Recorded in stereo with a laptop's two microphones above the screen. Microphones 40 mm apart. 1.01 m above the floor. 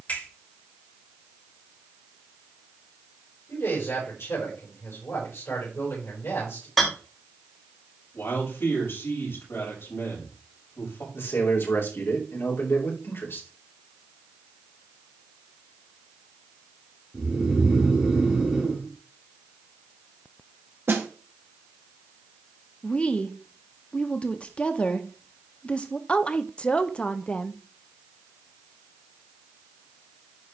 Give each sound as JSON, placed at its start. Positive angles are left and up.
{"t": 0.1, "sound": "a finger snap", "side_deg": 40, "distance_m": 3.5}
{"t": 3.5, "sound": "a man speaking", "side_deg": 80, "distance_m": 4.0}
{"t": 6.8, "sound": "a rattle", "side_deg": 5, "distance_m": 1.4}
{"t": 8.1, "sound": "a man speaking", "side_deg": 65, "distance_m": 4.5}
{"t": 11.1, "sound": "a man speaking", "side_deg": 65, "distance_m": 2.5}
{"t": 17.1, "sound": "snoring", "side_deg": -15, "distance_m": 3.0}
{"t": 20.9, "sound": "a snare drum", "side_deg": -65, "distance_m": 1.2}
{"t": 22.8, "sound": "a woman speaking", "side_deg": 25, "distance_m": 0.9}
{"t": 26.1, "sound": "a woman speaking", "side_deg": 30, "distance_m": 0.5}